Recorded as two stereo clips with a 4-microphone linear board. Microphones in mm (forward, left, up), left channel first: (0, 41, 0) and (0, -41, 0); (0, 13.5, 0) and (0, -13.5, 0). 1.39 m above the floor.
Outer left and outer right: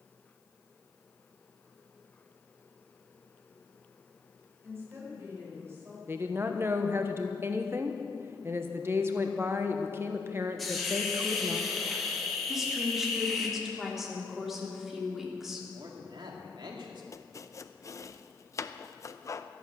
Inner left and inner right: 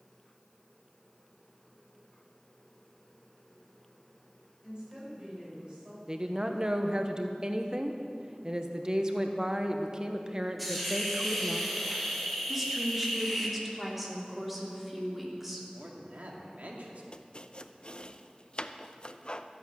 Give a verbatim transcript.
They did not know how to do anything, and as the days went by, it became apparent that they could not. This dream she repeats twice in the course of a few weeks.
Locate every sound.
4.6 s a woman speaking: 30° right (ahead or behind), 6.5 m
6.1 s a woman speaking: 30° right (ahead or behind), 1.1 m
10.6 s a hiss: centre (ahead or behind), 2 m
12.5 s a woman speaking: 5° right (ahead or behind), 3 m
15.7 s a man speaking: 65° right (ahead or behind), 2.5 m
17.1 s chopping: 40° left (ahead or behind), 0.6 m